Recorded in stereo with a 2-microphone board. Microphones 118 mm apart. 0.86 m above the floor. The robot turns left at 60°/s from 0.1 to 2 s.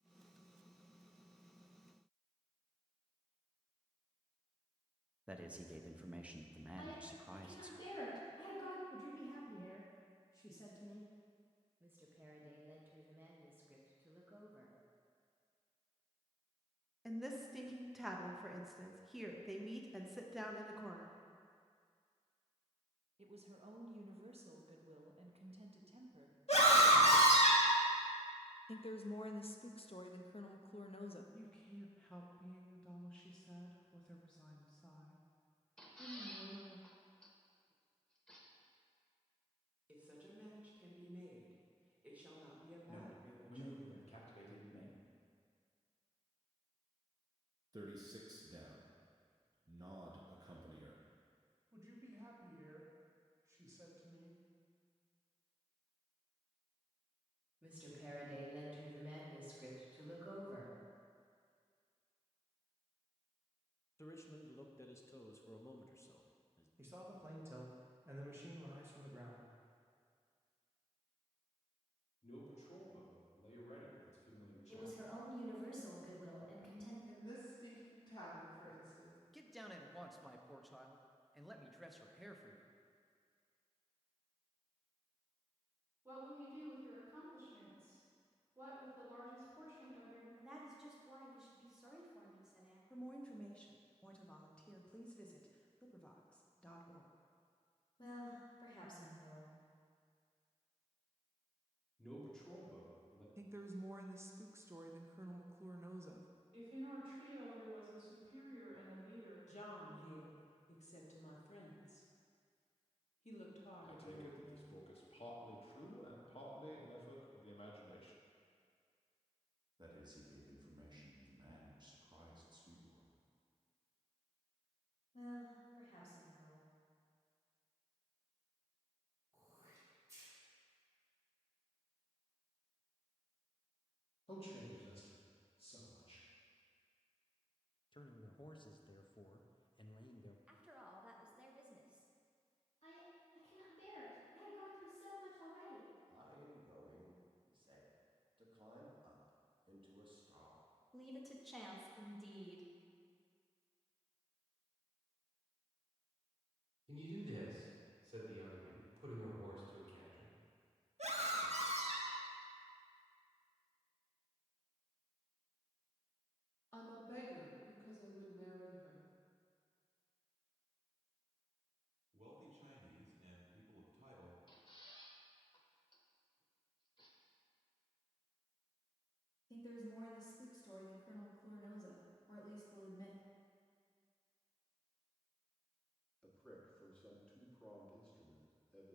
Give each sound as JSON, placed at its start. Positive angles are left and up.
{"t": 5.3, "sound": "a man speaking", "side_deg": -10, "distance_m": 0.5}
{"t": 6.8, "sound": "a woman speaking", "side_deg": 40, "distance_m": 1.8}
{"t": 8.9, "sound": "a man speaking", "side_deg": 25, "distance_m": 0.9}
{"t": 11.8, "sound": "a woman speaking", "side_deg": -15, "distance_m": 0.7}
{"t": 17.1, "sound": "a woman speaking", "side_deg": -5, "distance_m": 0.6}
{"t": 23.2, "sound": "a woman speaking", "side_deg": -60, "distance_m": 0.7}
{"t": 26.5, "sound": "a scream", "side_deg": 60, "distance_m": 1.3}
{"t": 28.7, "sound": "a woman speaking", "side_deg": 55, "distance_m": 0.5}
{"t": 31.3, "sound": "a woman speaking", "side_deg": 10, "distance_m": 0.6}
{"t": 35.8, "sound": "a squeak", "side_deg": 10, "distance_m": 0.9}
{"t": 39.9, "sound": "a woman speaking", "side_deg": -10, "distance_m": 1.4}
{"t": 42.9, "sound": "a man speaking", "side_deg": 65, "distance_m": 1.4}
{"t": 47.7, "sound": "a man speaking", "side_deg": -35, "distance_m": 0.6}
{"t": 51.7, "sound": "a man speaking", "side_deg": -25, "distance_m": 1.3}
{"t": 57.6, "sound": "a woman speaking", "side_deg": -10, "distance_m": 1.8}
{"t": 64.0, "sound": "a man speaking", "side_deg": 25, "distance_m": 0.5}
{"t": 66.8, "sound": "a man speaking", "side_deg": -20, "distance_m": 1.1}
{"t": 72.2, "sound": "a man speaking", "side_deg": 70, "distance_m": 1.9}
{"t": 74.7, "sound": "a woman speaking", "side_deg": -5, "distance_m": 1.7}
{"t": 77.1, "sound": "a woman speaking", "side_deg": 40, "distance_m": 2.0}
{"t": 79.3, "sound": "a man speaking", "side_deg": 0, "distance_m": 0.6}
{"t": 86.0, "sound": "a woman speaking", "side_deg": -25, "distance_m": 2.5}
{"t": 90.4, "sound": "a woman speaking", "side_deg": -5, "distance_m": 1.6}
{"t": 92.9, "sound": "a woman speaking", "side_deg": 10, "distance_m": 0.7}
{"t": 98.0, "sound": "a woman speaking", "side_deg": 40, "distance_m": 1.5}
{"t": 102.0, "sound": "a man speaking", "side_deg": 5, "distance_m": 1.6}
{"t": 103.4, "sound": "a woman speaking", "side_deg": -25, "distance_m": 0.5}
{"t": 106.5, "sound": "a woman speaking", "side_deg": -50, "distance_m": 3.0}
{"t": 109.5, "sound": "a woman speaking", "side_deg": 75, "distance_m": 1.2}
{"t": 113.8, "sound": "a man speaking", "side_deg": 55, "distance_m": 1.1}
{"t": 119.8, "sound": "a man speaking", "side_deg": -40, "distance_m": 1.1}
{"t": 125.1, "sound": "a woman speaking", "side_deg": 65, "distance_m": 2.0}
{"t": 129.3, "sound": "throat clearing", "side_deg": -25, "distance_m": 2.0}
{"t": 134.3, "sound": "a man speaking", "side_deg": 55, "distance_m": 2.0}
{"t": 137.9, "sound": "a man speaking", "side_deg": 45, "distance_m": 0.5}
{"t": 140.5, "sound": "a woman speaking", "side_deg": -10, "distance_m": 0.7}
{"t": 142.8, "sound": "a woman speaking", "side_deg": 65, "distance_m": 1.7}
{"t": 146.1, "sound": "a man speaking", "side_deg": -45, "distance_m": 1.2}
{"t": 150.9, "sound": "a woman speaking", "side_deg": 0, "distance_m": 1.2}
{"t": 156.9, "sound": "a man speaking", "side_deg": -55, "distance_m": 2.0}
{"t": 161.0, "sound": "a scream", "side_deg": -70, "distance_m": 0.9}
{"t": 166.7, "sound": "a woman speaking", "side_deg": 20, "distance_m": 1.7}
{"t": 172.1, "sound": "a man speaking", "side_deg": -70, "distance_m": 1.4}
{"t": 174.5, "sound": "a squeak", "side_deg": 45, "distance_m": 0.8}
{"t": 179.5, "sound": "a woman speaking", "side_deg": 35, "distance_m": 1.1}
{"t": 186.2, "sound": "a man speaking", "side_deg": 10, "distance_m": 1.4}